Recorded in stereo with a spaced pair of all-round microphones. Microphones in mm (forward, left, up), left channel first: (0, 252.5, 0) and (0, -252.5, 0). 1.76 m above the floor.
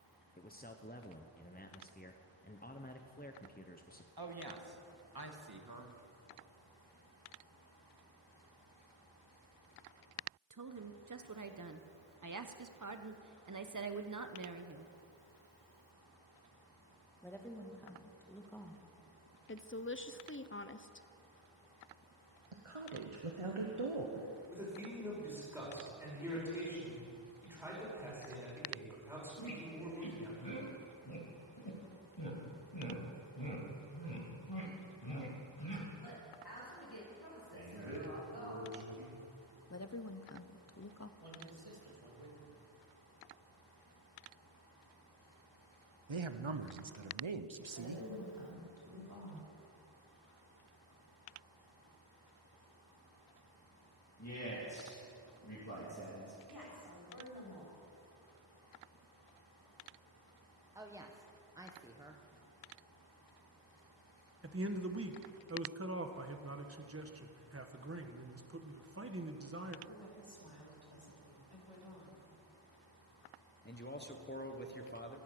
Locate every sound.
0.4 s a man speaking: 20° left (ahead or behind), 0.7 m
4.2 s a woman speaking: 45° right (ahead or behind), 1.5 m
10.5 s a woman speaking: 40° right (ahead or behind), 0.8 m
17.2 s a woman speaking: 5° left (ahead or behind), 1.6 m
19.5 s a woman speaking: 25° left (ahead or behind), 0.5 m
22.5 s a woman speaking: 75° right (ahead or behind), 1.2 m
24.5 s a man speaking: 5° right (ahead or behind), 5.5 m
29.4 s a squeak: 55° left (ahead or behind), 2.5 m
36.0 s a woman speaking: 50° left (ahead or behind), 2.5 m
37.5 s a man speaking: 75° right (ahead or behind), 3.5 m
39.7 s a woman speaking: 30° left (ahead or behind), 0.6 m
41.2 s a man speaking: 75° right (ahead or behind), 3 m
46.1 s a man speaking: 65° right (ahead or behind), 0.9 m
47.7 s a woman speaking: 40° right (ahead or behind), 5 m
54.2 s a man speaking: 30° left (ahead or behind), 3 m
56.4 s a woman speaking: 45° left (ahead or behind), 7 m
60.8 s a woman speaking: 5° right (ahead or behind), 1.1 m
64.4 s a man speaking: 25° right (ahead or behind), 1.1 m
69.9 s a woman speaking: 50° left (ahead or behind), 3 m
73.7 s a man speaking: 20° left (ahead or behind), 1.3 m